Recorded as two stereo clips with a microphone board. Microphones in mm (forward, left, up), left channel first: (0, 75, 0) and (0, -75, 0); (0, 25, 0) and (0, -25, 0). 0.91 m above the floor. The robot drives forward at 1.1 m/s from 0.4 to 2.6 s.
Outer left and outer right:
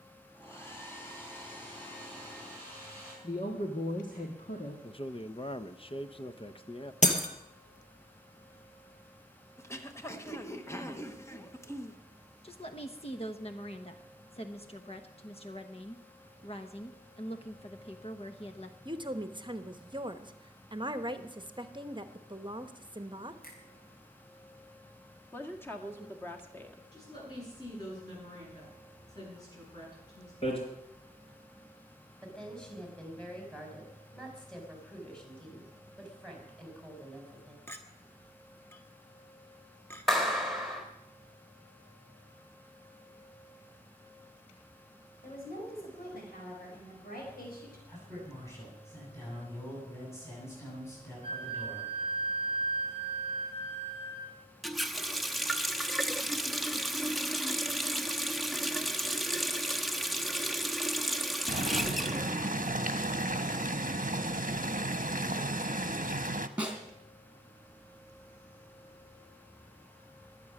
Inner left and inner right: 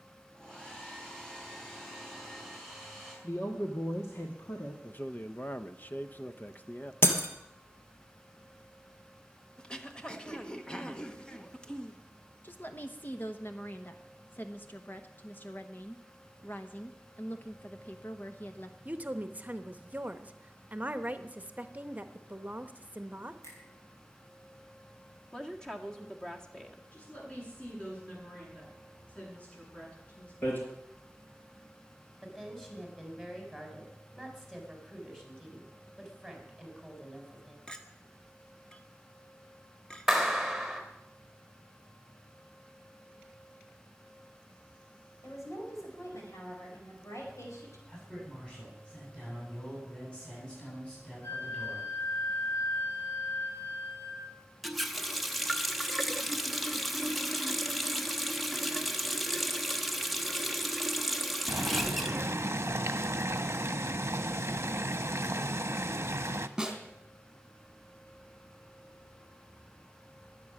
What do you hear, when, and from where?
0.4 s a hair dryer: 20° left (ahead or behind), 3.5 m; by 3.1 s 10° left (ahead or behind), 6 m
3.2 s a woman speaking: 65° left (ahead or behind), 1.5 m
4.8 s a man speaking: 35° left (ahead or behind), 0.7 m
7.0 s breaking glass: 50° left (ahead or behind), 2 m
9.6 s throat clearing: 20° left (ahead or behind), 1.0 m
12.4 s a woman speaking: 40° left (ahead or behind), 1.0 m
18.9 s a woman speaking: 30° right (ahead or behind), 1.0 m
23.4 s a finger snap: 85° left, 5 m
25.3 s a woman speaking: 15° left (ahead or behind), 2.0 m
26.9 s a woman speaking: 25° left (ahead or behind), 9.5 m
30.4 s hammering: 40° left (ahead or behind), 4 m
32.2 s a woman speaking: 5° left (ahead or behind), 5 m
37.7 s a clink: 15° left (ahead or behind), 1.3 m
40.1 s a clap: centre (ahead or behind), 3.5 m
45.2 s a woman speaking: 80° left, 5.5 m
47.9 s a man speaking: 20° left (ahead or behind), 8.5 m
51.2 s a flute: 55° left (ahead or behind), 8.5 m
54.6 s a running tap: centre (ahead or behind), 0.9 m
61.5 s boiling: 60° right (ahead or behind), 0.9 m
66.6 s a snare drum: 10° right (ahead or behind), 2.5 m